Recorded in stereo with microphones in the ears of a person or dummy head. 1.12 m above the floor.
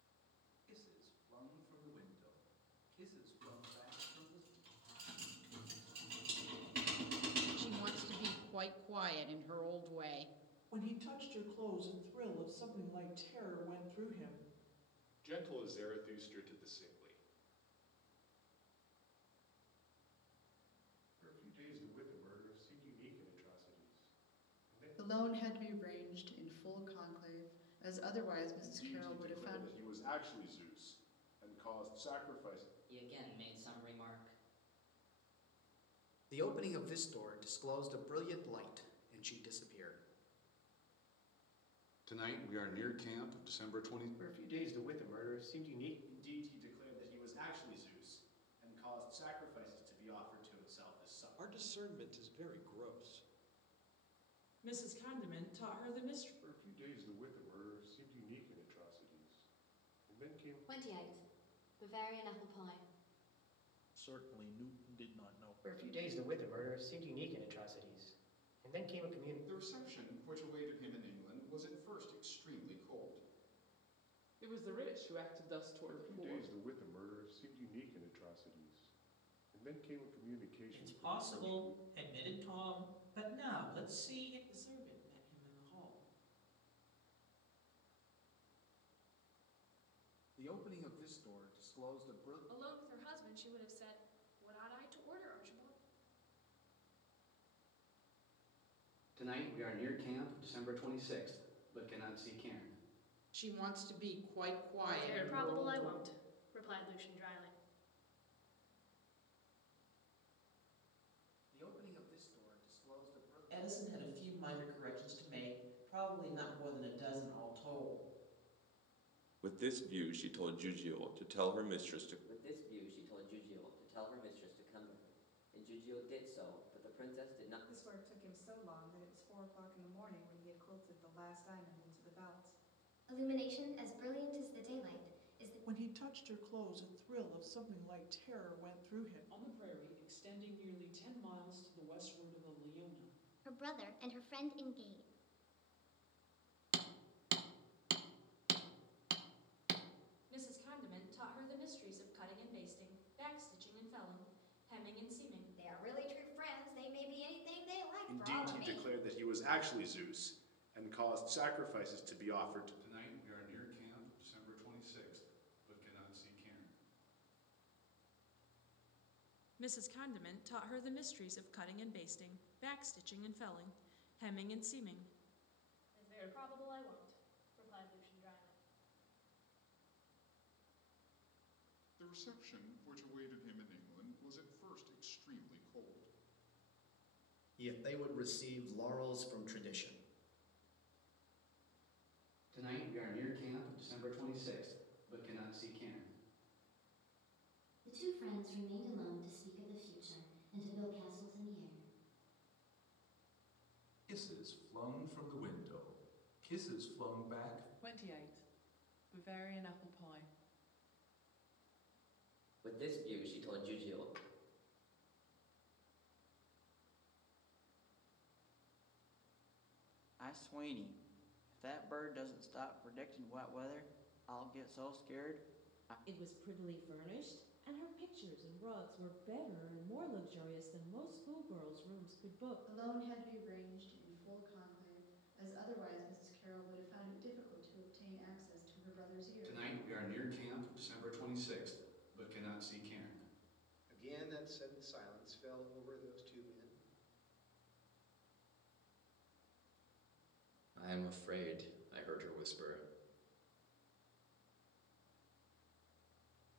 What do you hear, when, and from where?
0.7 s a man speaking: 55° right (ahead or behind), 3.5 m
3.4 s a rattle: 55° right (ahead or behind), 3 m
7.6 s a woman speaking: 35° right (ahead or behind), 0.6 m
10.7 s a woman speaking: 45° right (ahead or behind), 2.5 m
15.2 s a man speaking: 5° left (ahead or behind), 2 m
21.2 s a man speaking: 85° right, 4 m
25.0 s a woman speaking: 55° left (ahead or behind), 1.4 m
28.6 s a man speaking: 25° left (ahead or behind), 1.3 m
32.9 s a man speaking: 40° right (ahead or behind), 2.0 m
36.3 s a man speaking: 35° left (ahead or behind), 0.9 m
42.1 s a man speaking: 20° left (ahead or behind), 0.9 m
44.2 s a man speaking: 70° left (ahead or behind), 1.6 m
46.1 s a man speaking: 80° right, 4 m
51.4 s a man speaking: 40° right (ahead or behind), 1.0 m
54.6 s a woman speaking: 45° left (ahead or behind), 1.7 m
56.4 s a man speaking: 30° right (ahead or behind), 1.5 m
60.7 s a woman speaking: 20° left (ahead or behind), 1.4 m
64.0 s a man speaking: 10° left (ahead or behind), 0.7 m
65.6 s a man speaking: 25° right (ahead or behind), 1.7 m
69.5 s a man speaking: 80° right, 4 m
74.4 s a woman speaking: 20° right (ahead or behind), 0.7 m
75.9 s a man speaking: centre (ahead or behind), 0.7 m
80.7 s a man speaking: 65° right (ahead or behind), 2.5 m
84.5 s a woman speaking: 80° right, 2 m
90.4 s a man speaking: 25° left (ahead or behind), 0.7 m
92.5 s a woman speaking: 75° right (ahead or behind), 1.4 m
99.2 s a man speaking: 10° right (ahead or behind), 2 m
103.3 s a woman speaking: 50° right (ahead or behind), 1.1 m
104.9 s a woman speaking: 55° left (ahead or behind), 1.0 m
111.5 s a man speaking: 5° left (ahead or behind), 2 m
113.5 s a woman speaking: 65° right (ahead or behind), 3.5 m
119.4 s a man speaking: 40° right (ahead or behind), 0.5 m
122.3 s a man speaking: 45° left (ahead or behind), 1.5 m
127.7 s a woman speaking: 5° right (ahead or behind), 1.9 m
133.1 s a woman speaking: 80° right, 3.5 m
135.7 s a woman speaking: 75° right (ahead or behind), 0.9 m
139.3 s a woman speaking: 40° right (ahead or behind), 2 m
143.4 s a woman speaking: 5° left (ahead or behind), 0.7 m
146.7 s hammering: 60° right (ahead or behind), 0.5 m
150.3 s a woman speaking: 30° right (ahead or behind), 3.5 m
155.6 s a woman speaking: 60° left (ahead or behind), 1.5 m
158.1 s a man speaking: 55° right (ahead or behind), 0.9 m
162.8 s a man speaking: 55° right (ahead or behind), 3 m
169.6 s a woman speaking: 55° left (ahead or behind), 0.5 m
175.9 s a woman speaking: 10° left (ahead or behind), 2.5 m
182.0 s a man speaking: 70° left (ahead or behind), 1.1 m
187.6 s a man speaking: 50° left (ahead or behind), 1.2 m
192.5 s a man speaking: 35° right (ahead or behind), 3 m
197.8 s a woman speaking: 80° right, 4 m
204.1 s a man speaking: 60° left (ahead or behind), 3 m
207.8 s a woman speaking: 10° left (ahead or behind), 1.0 m
212.6 s a man speaking: 35° right (ahead or behind), 2 m
214.1 s a drawer: 60° left (ahead or behind), 0.9 m
220.2 s a man speaking: centre (ahead or behind), 0.6 m
226.1 s a woman speaking: 35° right (ahead or behind), 0.7 m
232.7 s a woman speaking: 65° right (ahead or behind), 4 m
239.4 s a man speaking: 80° right, 4 m
243.9 s a man speaking: centre (ahead or behind), 2 m
250.8 s a man speaking: 50° right (ahead or behind), 1.2 m